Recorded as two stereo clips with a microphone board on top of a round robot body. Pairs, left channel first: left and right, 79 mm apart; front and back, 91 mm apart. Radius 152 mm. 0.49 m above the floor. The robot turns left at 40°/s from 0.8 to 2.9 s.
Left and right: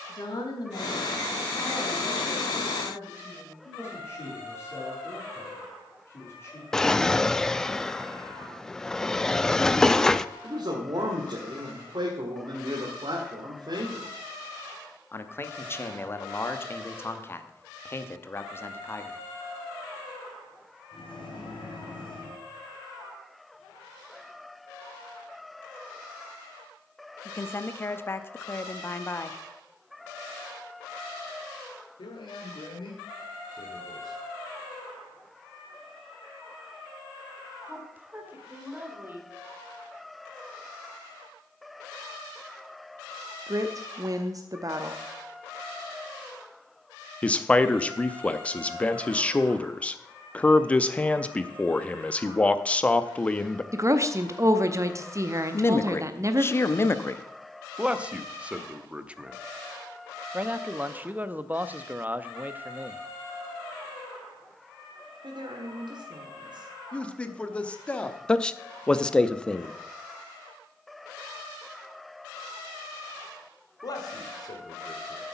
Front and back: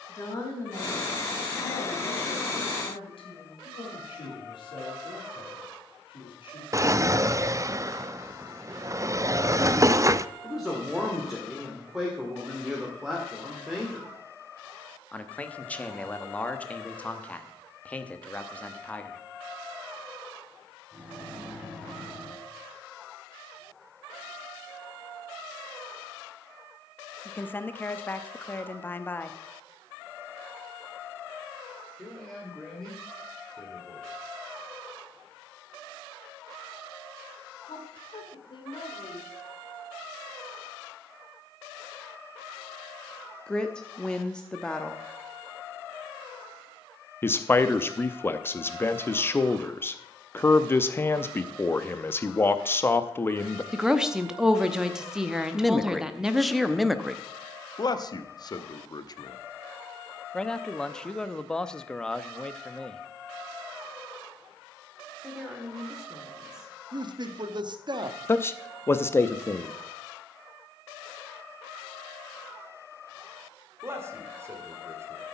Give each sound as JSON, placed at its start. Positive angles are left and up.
{"t": 0.1, "sound": "a woman speaking", "azimuth_deg": 60, "distance_m": 4.0}
{"t": 3.6, "sound": "a man speaking", "azimuth_deg": 30, "distance_m": 5.5}
{"t": 6.7, "sound": "a drawer", "azimuth_deg": 170, "distance_m": 0.5}
{"t": 10.4, "sound": "a man speaking", "azimuth_deg": -95, "distance_m": 2.0}
{"t": 15.1, "sound": "a man speaking", "azimuth_deg": 65, "distance_m": 1.2}
{"t": 20.9, "sound": "a microwave", "azimuth_deg": 95, "distance_m": 5.0}
{"t": 27.2, "sound": "a woman speaking", "azimuth_deg": 55, "distance_m": 0.9}
{"t": 32.0, "sound": "a man speaking", "azimuth_deg": 85, "distance_m": 2.5}
{"t": 37.6, "sound": "a woman speaking", "azimuth_deg": -25, "distance_m": 2.5}
{"t": 43.5, "sound": "a woman speaking", "azimuth_deg": -80, "distance_m": 0.9}
{"t": 47.2, "sound": "a man speaking", "azimuth_deg": 35, "distance_m": 0.8}
{"t": 53.7, "sound": "a woman speaking", "azimuth_deg": -100, "distance_m": 0.9}
{"t": 55.5, "sound": "a man speaking", "azimuth_deg": 90, "distance_m": 0.9}
{"t": 57.8, "sound": "a man speaking", "azimuth_deg": -20, "distance_m": 1.0}
{"t": 60.3, "sound": "a man speaking", "azimuth_deg": -70, "distance_m": 0.8}
{"t": 65.2, "sound": "a woman speaking", "azimuth_deg": -100, "distance_m": 1.9}
{"t": 66.9, "sound": "a man speaking", "azimuth_deg": 165, "distance_m": 1.2}
{"t": 68.3, "sound": "a man speaking", "azimuth_deg": 25, "distance_m": 0.7}
{"t": 73.8, "sound": "a man speaking", "azimuth_deg": 120, "distance_m": 2.0}